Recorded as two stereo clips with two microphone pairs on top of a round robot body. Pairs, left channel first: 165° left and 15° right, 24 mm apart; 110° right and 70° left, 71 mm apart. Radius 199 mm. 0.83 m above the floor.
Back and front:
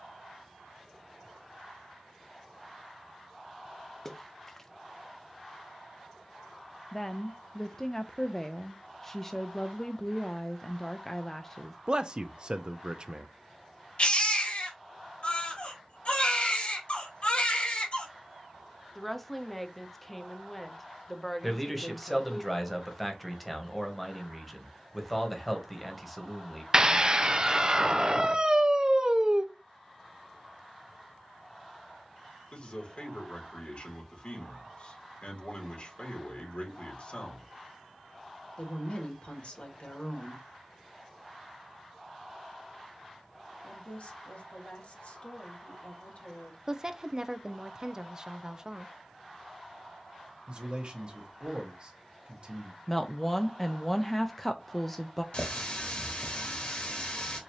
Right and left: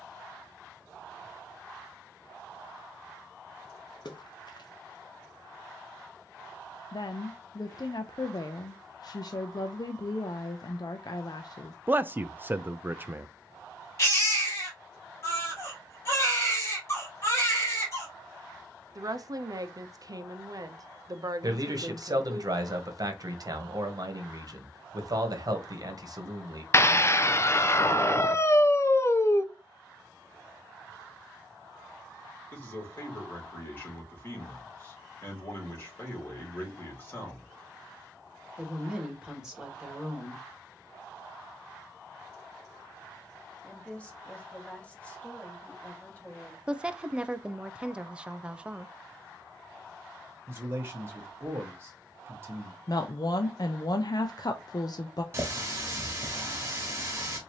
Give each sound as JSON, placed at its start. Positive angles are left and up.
{"t": 4.0, "sound": "a splash", "azimuth_deg": -130, "distance_m": 0.9}
{"t": 6.9, "sound": "a woman speaking", "azimuth_deg": -135, "distance_m": 0.6}
{"t": 11.9, "sound": "a man speaking", "azimuth_deg": 30, "distance_m": 0.5}
{"t": 14.0, "sound": "a baby crying", "azimuth_deg": -165, "distance_m": 2.0}
{"t": 18.9, "sound": "a woman speaking", "azimuth_deg": 85, "distance_m": 0.8}
{"t": 21.4, "sound": "a man speaking", "azimuth_deg": 80, "distance_m": 1.2}
{"t": 26.7, "sound": "a scream", "azimuth_deg": -75, "distance_m": 0.9}
{"t": 32.5, "sound": "a man speaking", "azimuth_deg": -175, "distance_m": 2.5}
{"t": 38.6, "sound": "a woman speaking", "azimuth_deg": 145, "distance_m": 1.9}
{"t": 43.6, "sound": "a woman speaking", "azimuth_deg": 175, "distance_m": 2.5}
{"t": 46.7, "sound": "a woman speaking", "azimuth_deg": 35, "distance_m": 0.7}
{"t": 50.5, "sound": "a man speaking", "azimuth_deg": 20, "distance_m": 1.2}
{"t": 52.9, "sound": "a woman speaking", "azimuth_deg": -130, "distance_m": 0.7}
{"t": 55.3, "sound": "a running tap", "azimuth_deg": 125, "distance_m": 1.3}